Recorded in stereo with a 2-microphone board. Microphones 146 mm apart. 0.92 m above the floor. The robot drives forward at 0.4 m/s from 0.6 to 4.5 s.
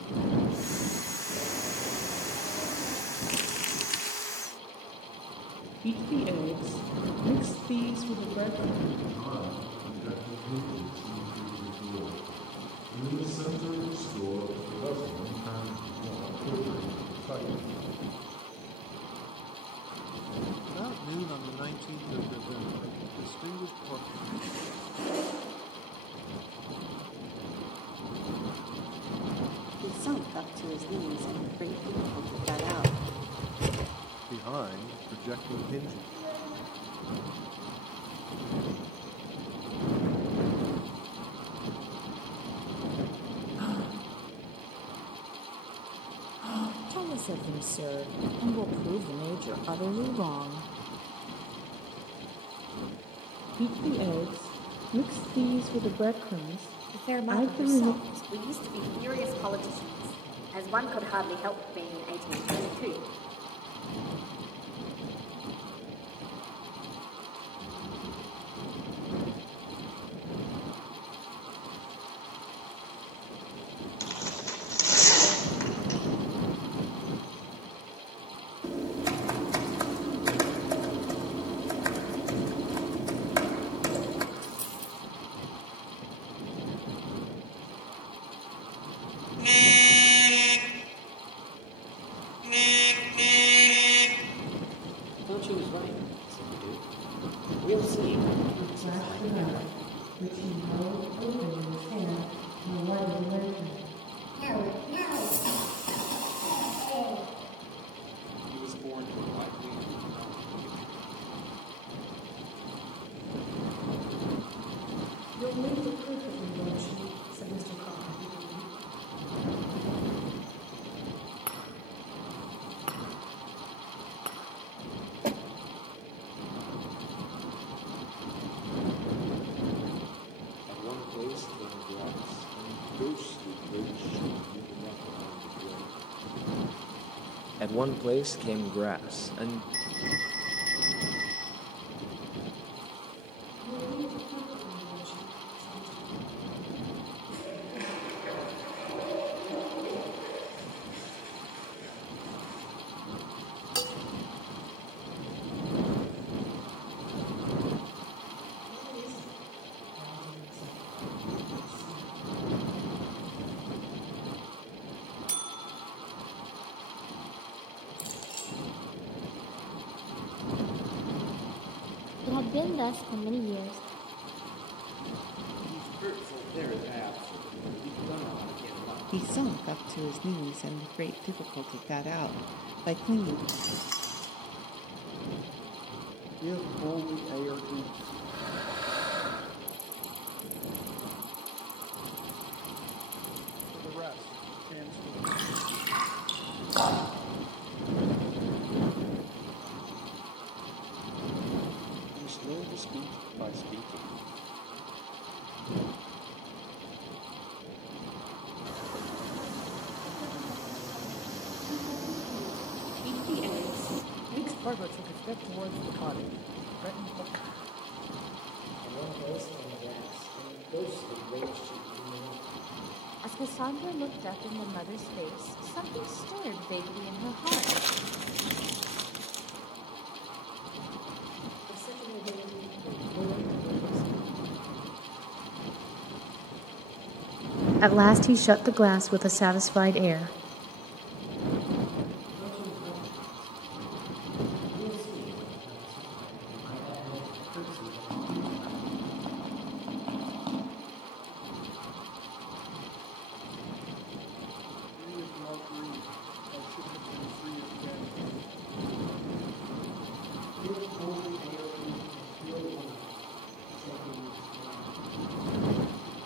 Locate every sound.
1.3 s footsteps: 70° left (ahead or behind), 8 m; by 3.0 s 75° left (ahead or behind), 9 m
3.2 s crumpling: 55° left (ahead or behind), 0.8 m; by 4.3 s 85° left, 0.6 m
5.8 s a woman speaking: 55° left (ahead or behind), 2.0 m
9.0 s a man speaking: 5° right (ahead or behind), 8 m
14.5 s a man speaking: centre (ahead or behind), 4 m
20.7 s a man speaking: 35° left (ahead or behind), 0.8 m
24.1 s a splash: 80° left, 9 m
29.8 s a woman speaking: 30° right (ahead or behind), 1.8 m
32.0 s a cupboard door: 60° right (ahead or behind), 1.2 m
34.3 s a man speaking: 15° right (ahead or behind), 0.7 m
36.1 s a child speaking: 90° right, 3.5 m
43.6 s a gasp: 15° left (ahead or behind), 8 m
46.9 s a woman speaking: 35° right (ahead or behind), 0.8 m
53.6 s a woman speaking: 30° right (ahead or behind), 0.9 m
56.9 s a woman speaking: 50° left (ahead or behind), 1.2 m
58.3 s a woman speaking: 20° right (ahead or behind), 2.5 m
62.3 s a door slam: 15° right (ahead or behind), 5 m
67.6 s knocking: 50° left (ahead or behind), 7.5 m
74.0 s tearing paper: 20° left (ahead or behind), 4 m
78.6 s typing on a keyboard: 25° right (ahead or behind), 2 m
84.4 s a dropped coin: 60° left (ahead or behind), 6.5 m
89.4 s a car horn: 45° right (ahead or behind), 2 m
95.3 s a man speaking: 50° left (ahead or behind), 2.5 m
98.6 s a woman speaking: 85° right, 5.5 m
104.4 s a cough: 75° left (ahead or behind), 6 m
108.5 s a man speaking: 55° right (ahead or behind), 2 m
115.3 s a woman speaking: 20° left (ahead or behind), 3.5 m
121.5 s a chime: 50° right (ahead or behind), 3.5 m
125.2 s a door slam: 75° right (ahead or behind), 0.9 m
130.7 s a man speaking: 50° left (ahead or behind), 2 m
137.6 s a man speaking: 5° left (ahead or behind), 0.5 m
139.7 s a bell: 10° right (ahead or behind), 1.3 m
143.6 s a woman speaking: 40° left (ahead or behind), 5.5 m
147.3 s dishes clattering: 80° left, 8 m
153.8 s a bell: 30° left (ahead or behind), 1.7 m
158.7 s a woman speaking: 80° right, 3.5 m
165.3 s a buzzer: 70° right (ahead or behind), 1.0 m
168.0 s a clink: 35° left (ahead or behind), 3.5 m
172.3 s a woman speaking: 30° left (ahead or behind), 0.7 m
175.7 s a man speaking: 80° left, 2.0 m
179.1 s a woman speaking: 60° left (ahead or behind), 0.6 m
183.5 s breaking glass: 20° left (ahead or behind), 1.9 m
186.4 s a man speaking: 30° left (ahead or behind), 1.2 m
187.9 s breathing: 30° right (ahead or behind), 1.3 m
189.7 s ticking: 25° left (ahead or behind), 4.5 m
193.7 s a man speaking: 30° right (ahead or behind), 0.8 m
195.2 s dripping: 35° right (ahead or behind), 6 m
202.2 s a man speaking: 55° right (ahead or behind), 1.3 m
208.7 s footsteps: 25° right (ahead or behind), 4.5 m; by 214.0 s 20° right (ahead or behind), 1.7 m
213.0 s a woman speaking: 65° right (ahead or behind), 3 m
214.6 s a man speaking: 15° left (ahead or behind), 1.1 m
217.3 s a clap: 70° right (ahead or behind), 2.5 m
218.8 s a man speaking: 65° left (ahead or behind), 3 m
221.4 s knocking: 80° right, 3 m
223.2 s a woman speaking: 25° left (ahead or behind), 1.3 m
227.5 s crumpling: 45° right (ahead or behind), 1.2 m
231.7 s a woman speaking: 75° left (ahead or behind), 3 m
237.8 s a woman speaking: 20° right (ahead or behind), 0.6 m
242.4 s a man speaking: 30° left (ahead or behind), 8.5 m
248.1 s tapping: 40° right (ahead or behind), 6.5 m
255.0 s a man speaking: 30° left (ahead or behind), 2 m
260.6 s a man speaking: 5° left (ahead or behind), 8.5 m